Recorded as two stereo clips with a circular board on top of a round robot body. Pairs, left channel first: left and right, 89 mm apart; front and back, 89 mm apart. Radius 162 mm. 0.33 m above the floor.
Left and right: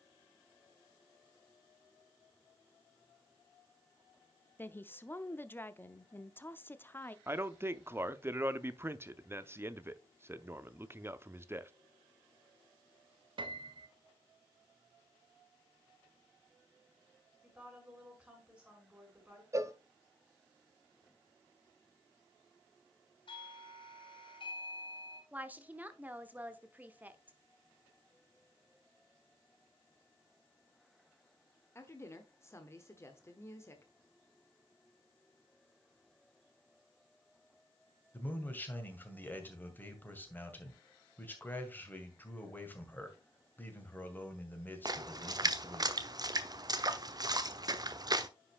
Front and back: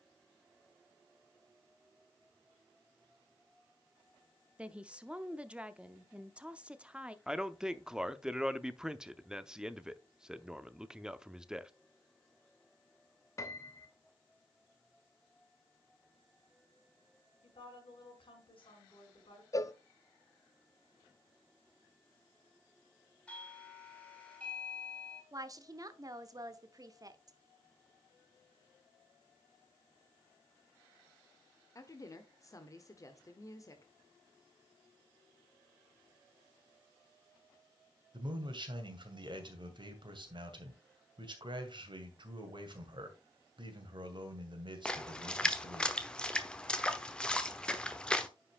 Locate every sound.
4.6 s a woman speaking: 120° left, 0.9 m
7.3 s a man speaking: 105° right, 0.9 m
13.4 s a piano: 60° right, 0.6 m
17.4 s a woman speaking: 15° right, 5.5 m
19.5 s a cowbell: 40° right, 1.0 m
23.3 s a doorbell: 75° left, 3.5 m
25.3 s a woman speaking: 155° right, 1.2 m
31.8 s a woman speaking: 40° left, 1.3 m
38.1 s a man speaking: 160° left, 2.5 m
44.9 s a splash: 75° right, 1.3 m